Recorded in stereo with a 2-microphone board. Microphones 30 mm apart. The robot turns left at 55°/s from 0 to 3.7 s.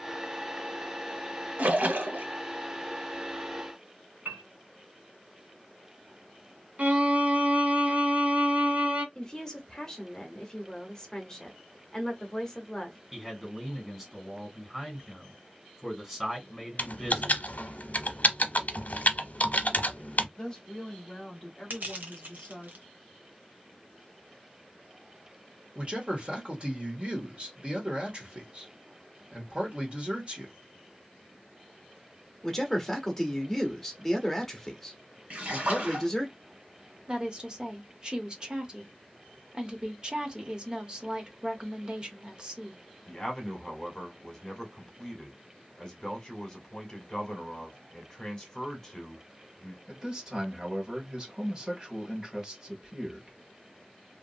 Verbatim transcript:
Infuse with passion, then, if you will, this friendship, and let the voice of love. He had to lean against the wall behind him, for the sight made him dizzy. Thus wheeling round did everyone his visage. Whichever faculty you use, the other atrophies, and partly deserts you. Whichever faculty you use, the other atrophies, and partly desert. That is to say, she was chatty, and to be chatty is no slight recommendation at sea. The avenue, however, was never completed, as Belcher was appointed governor of and transferred to. At this time, however, his homosexual interests appeared.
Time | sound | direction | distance
1.6 | a splash | 55° right | 0.7 m
4.2 | a piano | 75° right (ahead or behind) | 2 m
6.8 | a violin | 55° right (ahead or behind) | 0.9 m
9.2 | a woman speaking | 25° left (ahead or behind) | 0.9 m
13.1 | a man speaking | 10° right (ahead or behind) | 2 m
16.8 | typing on a keyboard | 55° left (ahead or behind) | 0.5 m
20.4 | a woman speaking | 20° left (ahead or behind) | 1.1 m
21.7 | crushing | 65° right (ahead or behind) | 1.0 m
25.8 | a man speaking | 35° right (ahead or behind) | 1.3 m
32.4 | a man speaking | 10° left (ahead or behind) | 0.9 m
35.3 | a splash | 50° right (ahead or behind) | 1.6 m
37.1 | a woman speaking | 25° right (ahead or behind) | 0.9 m
43.1 | a man speaking | 20° left (ahead or behind) | 1.4 m
49.9 | a man speaking | 20° right (ahead or behind) | 1.5 m